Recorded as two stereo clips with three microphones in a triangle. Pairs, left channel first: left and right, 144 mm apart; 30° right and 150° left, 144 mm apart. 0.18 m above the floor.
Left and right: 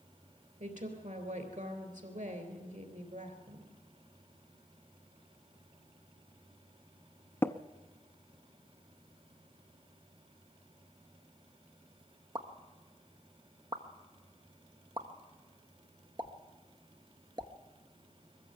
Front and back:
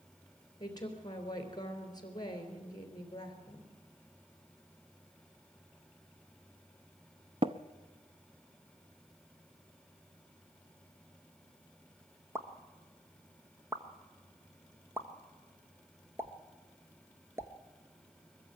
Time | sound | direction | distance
0.6 | a woman speaking | 85° right | 3.5 m
7.4 | tapping | 155° left | 0.6 m
12.3 | a pop | 140° right | 1.1 m